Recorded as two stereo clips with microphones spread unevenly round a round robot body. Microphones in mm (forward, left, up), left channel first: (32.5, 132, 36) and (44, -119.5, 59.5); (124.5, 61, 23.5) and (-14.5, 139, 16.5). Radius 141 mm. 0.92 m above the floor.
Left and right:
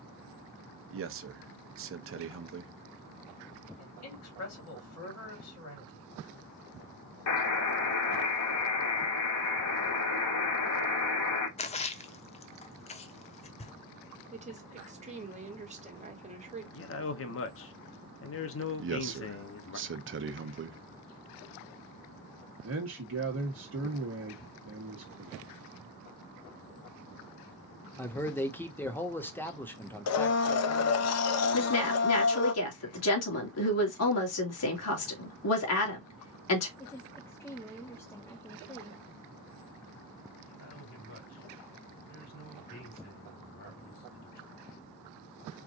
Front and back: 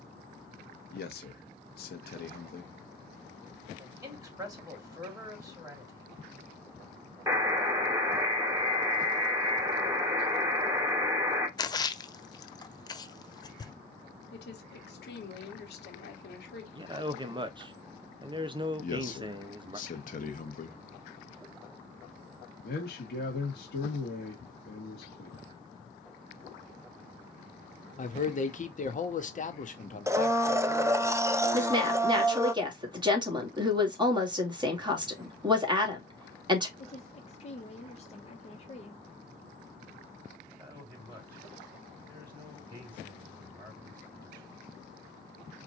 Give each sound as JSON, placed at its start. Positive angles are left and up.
{"t": 0.9, "sound": "a man speaking", "azimuth_deg": -50, "distance_m": 0.9}
{"t": 3.8, "sound": "a man speaking", "azimuth_deg": 85, "distance_m": 3.0}
{"t": 7.3, "sound": "a buzzer", "azimuth_deg": 80, "distance_m": 2.0}
{"t": 11.6, "sound": "a splash", "azimuth_deg": 30, "distance_m": 0.6}
{"t": 14.3, "sound": "a woman speaking", "azimuth_deg": -25, "distance_m": 1.7}
{"t": 16.7, "sound": "a man speaking", "azimuth_deg": 95, "distance_m": 0.9}
{"t": 18.8, "sound": "a man speaking", "azimuth_deg": -55, "distance_m": 0.8}
{"t": 22.6, "sound": "a man speaking", "azimuth_deg": -50, "distance_m": 1.2}
{"t": 28.0, "sound": "a man speaking", "azimuth_deg": 10, "distance_m": 1.2}
{"t": 30.1, "sound": "a blender", "azimuth_deg": 80, "distance_m": 0.7}
{"t": 31.5, "sound": "a woman speaking", "azimuth_deg": 90, "distance_m": 2.5}
{"t": 36.8, "sound": "a woman speaking", "azimuth_deg": 15, "distance_m": 1.2}
{"t": 40.4, "sound": "a man speaking", "azimuth_deg": 85, "distance_m": 3.0}